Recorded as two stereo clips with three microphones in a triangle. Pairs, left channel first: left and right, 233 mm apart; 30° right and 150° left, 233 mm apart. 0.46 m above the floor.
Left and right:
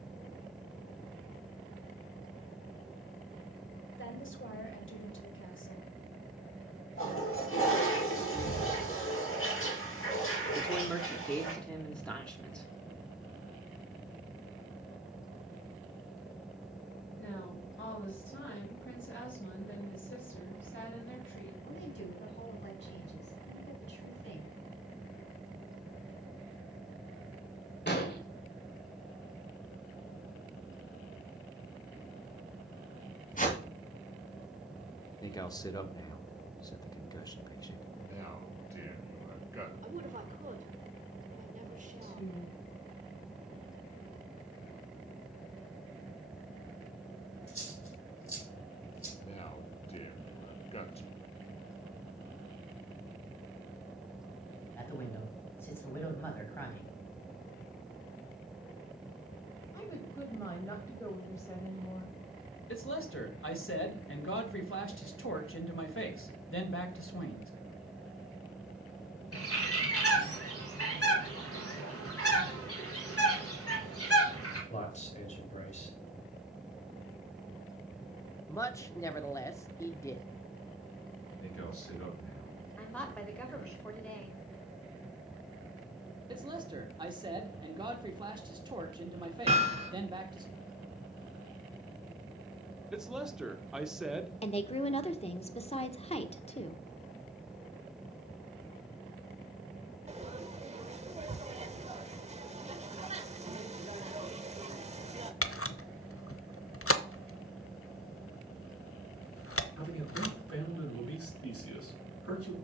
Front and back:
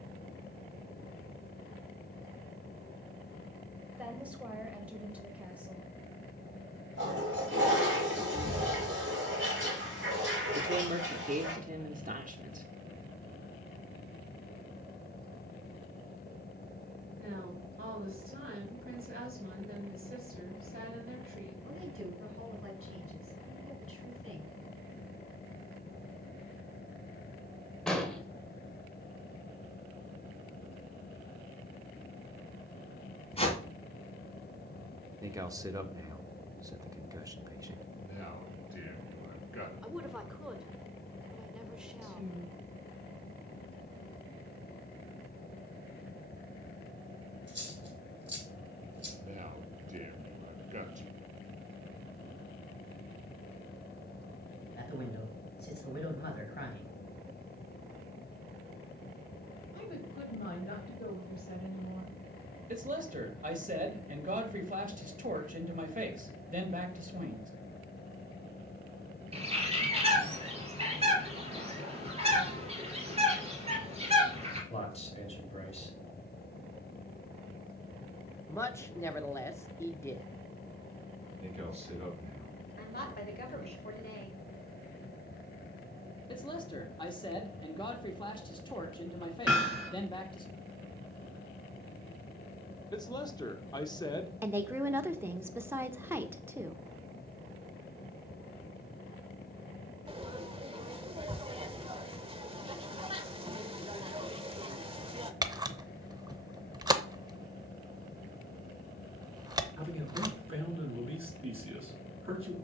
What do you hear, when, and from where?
4.0 s a woman speaking: 65° left, 1.7 m
7.0 s a toilet flushing: 115° left, 4 m
10.6 s a woman speaking: 170° left, 1.0 m
17.2 s a woman speaking: 110° left, 2.5 m
21.6 s a woman speaking: 130° left, 3.5 m
27.9 s an explosion: 55° left, 1.4 m
33.4 s a whoosh: 35° left, 2.5 m
35.2 s a man speaking: 115° left, 0.8 m
38.0 s a man speaking: 15° right, 2.5 m
39.8 s a woman speaking: 125° right, 1.1 m
42.0 s a woman speaking: 110° left, 4.5 m
47.5 s a dropped coin: 115° left, 4.5 m
49.2 s a man speaking: 130° left, 0.9 m
54.8 s a man speaking: 10° left, 3 m
59.7 s a woman speaking: 15° left, 1.9 m
62.7 s a man speaking: 100° left, 1.8 m
69.3 s a bird: 85° left, 2.5 m
74.7 s a man speaking: 30° left, 3 m
78.5 s a man speaking: 30° left, 0.7 m
81.4 s a man speaking: 90° left, 2.5 m
82.8 s a woman speaking: 5° left, 2 m
86.3 s a man speaking: 60° right, 1.3 m
89.5 s hammering: 25° right, 2.5 m
92.9 s a man speaking: 5° right, 0.7 m
94.4 s a woman speaking: 85° left, 0.8 m
100.1 s frying: 145° right, 0.9 m
105.4 s a camera shutter: 80° left, 0.6 m
109.8 s a man speaking: 85° left, 4 m